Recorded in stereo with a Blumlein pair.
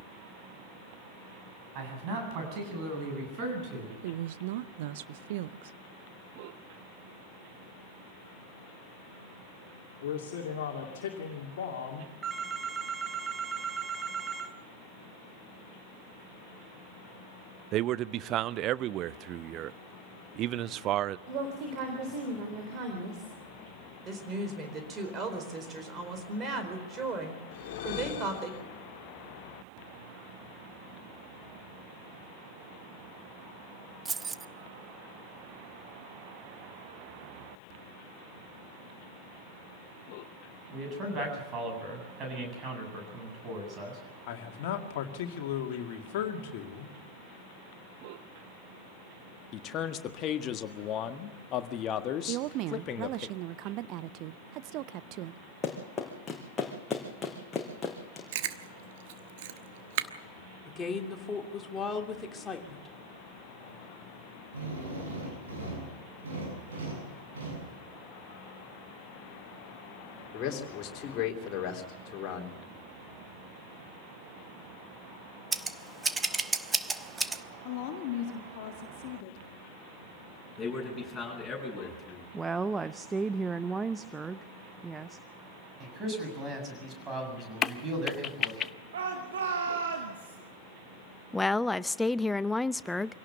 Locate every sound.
1.8 s a man speaking: 45° right, 7 m; by 3.9 s 40° right, 9.5 m
4.0 s a woman speaking: 50° right, 0.7 m
10.0 s a man speaking: 55° left, 2.5 m
12.2 s a phone ringing: 20° right, 1.9 m
17.7 s a man speaking: 35° right, 0.5 m
21.3 s a woman speaking: 40° right, 3.5 m
24.1 s a woman speaking: 25° right, 4.5 m
27.5 s a whoosh: 50° left, 1.8 m
34.0 s keys jangling: 20° right, 0.5 m
40.7 s a man speaking: 30° right, 8 m
44.3 s a man speaking: 50° left, 2.5 m
49.5 s a man speaking: 35° left, 1.6 m
52.3 s a woman speaking: 40° right, 0.6 m
55.6 s running footsteps: 20° left, 3.5 m
58.3 s chewing: 50° right, 1.1 m
60.7 s a woman speaking: 15° left, 2.5 m
64.5 s a drill: 65° right, 8 m
70.3 s a man speaking: 35° left, 3.5 m
75.5 s scissors: 10° right, 1.0 m
77.7 s a woman speaking: 45° left, 1.9 m
80.6 s a man speaking: 10° left, 9.5 m
82.3 s a woman speaking: 15° right, 0.6 m
85.8 s a man speaking: 20° right, 7 m
87.6 s a crack: 25° left, 0.8 m
88.9 s a shout: 65° right, 1.7 m
91.3 s a woman speaking: 5° left, 0.5 m